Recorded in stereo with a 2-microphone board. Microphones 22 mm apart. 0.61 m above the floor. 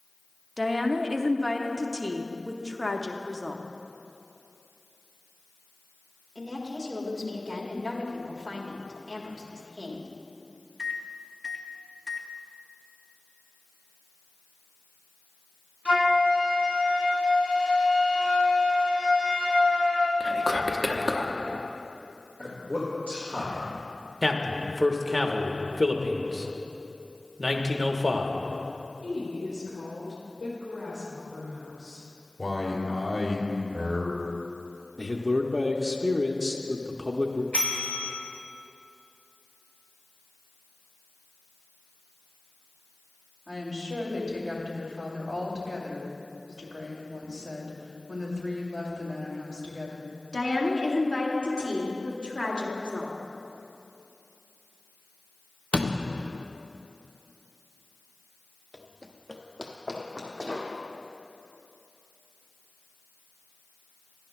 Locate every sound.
0.6 s a woman speaking: centre (ahead or behind), 0.7 m
6.3 s a woman speaking: 30° left (ahead or behind), 1.6 m
10.8 s a microwave: 20° left (ahead or behind), 0.7 m
15.8 s a flute: 70° left (ahead or behind), 2.5 m
20.2 s whispering: 15° left (ahead or behind), 0.8 m
22.4 s a man speaking: 60° left (ahead or behind), 1.6 m
24.2 s a man speaking: 15° right (ahead or behind), 0.8 m
29.0 s a woman speaking: 25° left (ahead or behind), 3.5 m
32.4 s a man speaking: 10° left (ahead or behind), 1.9 m
35.0 s a man speaking: 20° right (ahead or behind), 0.6 m
37.5 s a bell: 65° left (ahead or behind), 3 m
43.5 s a woman speaking: 25° left (ahead or behind), 2 m
50.3 s a woman speaking: 40° left (ahead or behind), 1.8 m
55.7 s a door slam: 65° left (ahead or behind), 0.7 m
58.7 s running footsteps: 25° left (ahead or behind), 0.6 m